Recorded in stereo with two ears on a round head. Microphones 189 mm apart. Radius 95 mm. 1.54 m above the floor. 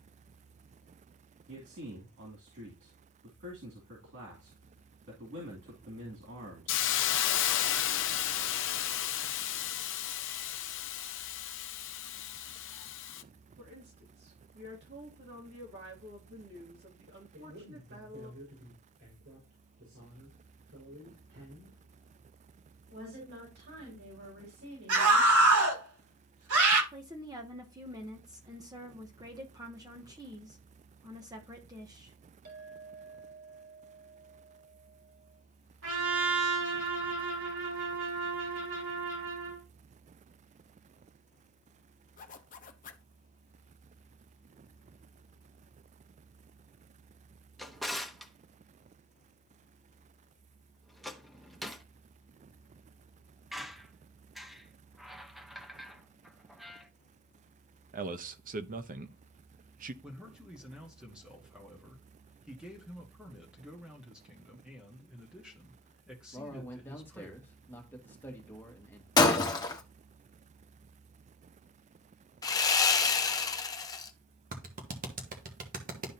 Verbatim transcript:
He had seen on the streets, with persons of her class, that the women took the men's arms. For instance, we are told that on the arrival of the news of the unfortunate battle of... bankrupt, dishonored, pilloried, hanged. Was it not time they were receiving? Place in the oven a few minutes and serve with grated Parmesan cheese on a separate dish. Alice said nothing. She... When Hercules announced himself, however, he gave him a permit to go round his kingdom and, in addition, acceded Laura went to his downstairs, knocked at the study door, and entered.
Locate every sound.
1.5 s a man speaking: 60° right (ahead or behind), 2.5 m
6.7 s a hiss: 65° left (ahead or behind), 0.7 m
13.6 s a woman speaking: 55° right (ahead or behind), 2.5 m
17.3 s a man speaking: 70° right (ahead or behind), 5 m
22.9 s a woman speaking: 65° right (ahead or behind), 4.5 m
24.9 s a scream: 80° right, 4.5 m
26.9 s a woman speaking: 20° right (ahead or behind), 1.0 m
32.5 s a clink: 50° right (ahead or behind), 3.5 m
35.8 s a trumpet: 65° right (ahead or behind), 4 m
42.2 s a zipper: 40° left (ahead or behind), 0.9 m
47.6 s a drawer: centre (ahead or behind), 0.9 m
53.5 s a squeak: centre (ahead or behind), 0.7 m
57.9 s a man speaking: 40° right (ahead or behind), 0.7 m
60.0 s a man speaking: 5° right (ahead or behind), 1.2 m
66.3 s a man speaking: 10° left (ahead or behind), 1.8 m
69.2 s breaking glass: 20° left (ahead or behind), 1.3 m
72.4 s sawing: 15° left (ahead or behind), 0.8 m
74.5 s a clap: 40° right (ahead or behind), 1.3 m